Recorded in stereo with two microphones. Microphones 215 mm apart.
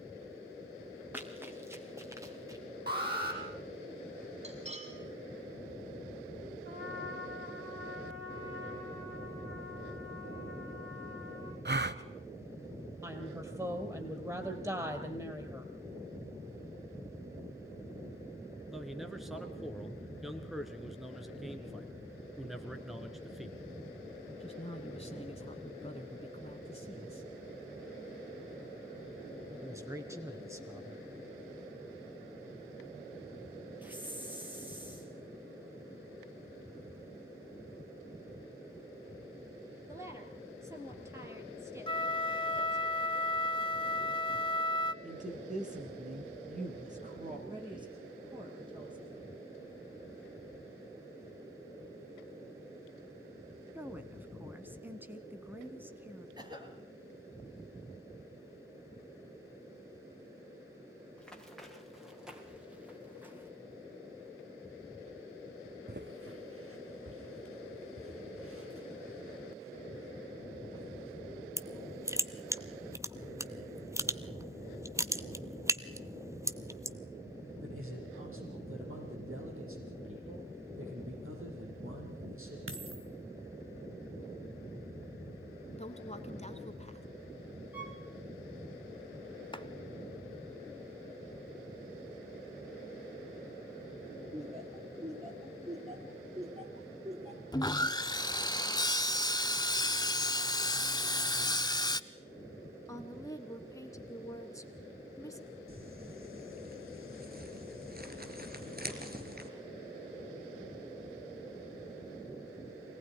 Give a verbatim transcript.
I am her foe and would rather die than marry her. Though he never sought a quarrel, young Pershing was known as a game fighter who never acknowledged defeat. Just now you were saying as how your brother would be glad to see us. He was very timid, his father. The latter, somewhat tired and stiff. Into this evening, you must crawl. Ready as Coroner tells us. Throw it, of course, and take the greatest care of it. To walk in doubtful path. On the lid were painted the words, "Miss."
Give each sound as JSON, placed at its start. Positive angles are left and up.
{"t": 1.1, "sound": "running footsteps", "side_deg": -10, "distance_m": 3.0}
{"t": 2.9, "sound": "an alarm", "side_deg": -50, "distance_m": 5.5}
{"t": 4.4, "sound": "cutlery clinking", "side_deg": -30, "distance_m": 3.0}
{"t": 6.7, "sound": "a trumpet", "side_deg": -65, "distance_m": 4.0}
{"t": 11.7, "sound": "a gasp", "side_deg": -55, "distance_m": 0.7}
{"t": 13.0, "sound": "a woman speaking", "side_deg": -15, "distance_m": 3.5}
{"t": 18.7, "sound": "a man speaking", "side_deg": 0, "distance_m": 2.5}
{"t": 24.4, "sound": "a man speaking", "side_deg": 25, "distance_m": 1.5}
{"t": 29.6, "sound": "a man speaking", "side_deg": -15, "distance_m": 2.0}
{"t": 33.8, "sound": "a hiss", "side_deg": -10, "distance_m": 4.5}
{"t": 39.9, "sound": "a woman speaking", "side_deg": -15, "distance_m": 3.5}
{"t": 41.9, "sound": "a flute", "side_deg": 20, "distance_m": 0.7}
{"t": 45.0, "sound": "a woman speaking", "side_deg": -35, "distance_m": 5.0}
{"t": 47.5, "sound": "a woman speaking", "side_deg": -20, "distance_m": 7.0}
{"t": 53.8, "sound": "a woman speaking", "side_deg": -10, "distance_m": 1.3}
{"t": 56.4, "sound": "a cough", "side_deg": -20, "distance_m": 3.5}
{"t": 61.2, "sound": "running footsteps", "side_deg": 5, "distance_m": 3.0}
{"t": 65.9, "sound": "footsteps", "side_deg": -45, "distance_m": 0.7}
{"t": 71.6, "sound": "crushing", "side_deg": -15, "distance_m": 0.7}
{"t": 77.6, "sound": "a man speaking", "side_deg": -75, "distance_m": 7.5}
{"t": 82.7, "sound": "a dropped coin", "side_deg": -70, "distance_m": 1.2}
{"t": 85.8, "sound": "a woman speaking", "side_deg": 30, "distance_m": 1.7}
{"t": 87.7, "sound": "a violin", "side_deg": -10, "distance_m": 4.5}
{"t": 89.5, "sound": "chopping", "side_deg": 25, "distance_m": 0.7}
{"t": 94.3, "sound": "laughter", "side_deg": -30, "distance_m": 4.0}
{"t": 97.5, "sound": "sawing", "side_deg": 20, "distance_m": 0.5}
{"t": 102.9, "sound": "a woman speaking", "side_deg": 15, "distance_m": 2.0}
{"t": 105.7, "sound": "crumpling", "side_deg": -45, "distance_m": 2.0}